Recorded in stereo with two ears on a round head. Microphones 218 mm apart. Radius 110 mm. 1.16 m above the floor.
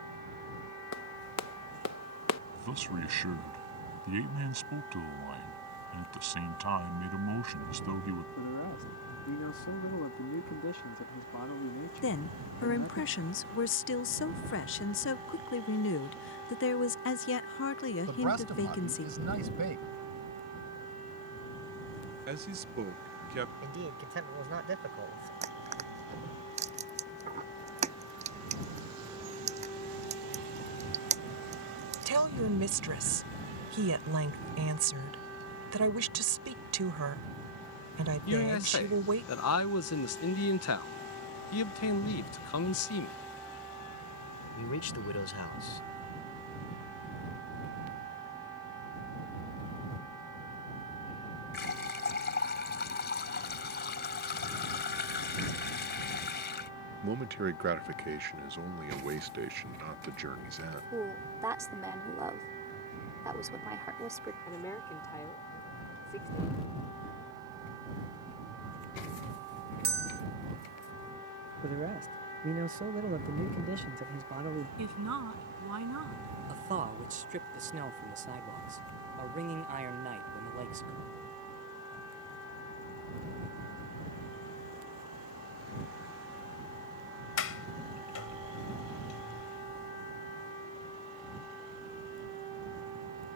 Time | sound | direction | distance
0.9 | a clap | 75° left (ahead or behind) | ?
2.5 | a man speaking | 75° right (ahead or behind) | ?
8.4 | a man speaking | 80° left | ?
12.0 | a woman speaking | 50° left (ahead or behind) | ?
18.1 | a man speaking | 85° right | ?
22.3 | a man speaking | 40° right (ahead or behind) | ?
23.6 | a man speaking | 55° right (ahead or behind) | ?
25.4 | crushing | 30° right (ahead or behind) | ?
32.0 | a woman speaking | 70° right (ahead or behind) | ?
38.3 | a man speaking | 70° left (ahead or behind) | ?
44.5 | a man speaking | 70° left (ahead or behind) | ?
51.5 | a running tap | 45° left (ahead or behind) | ?
57.0 | a man speaking | 40° right (ahead or behind) | ?
60.9 | a woman speaking | 15° right (ahead or behind) | ?
64.5 | a woman speaking | 15° left (ahead or behind) | ?
69.8 | a bell | 45° right (ahead or behind) | ?
71.6 | a man speaking | 35° right (ahead or behind) | ?
74.8 | a woman speaking | 80° right | ?
76.5 | a man speaking | 30° right (ahead or behind) | ?
87.4 | a sliding door | 65° left (ahead or behind) | ?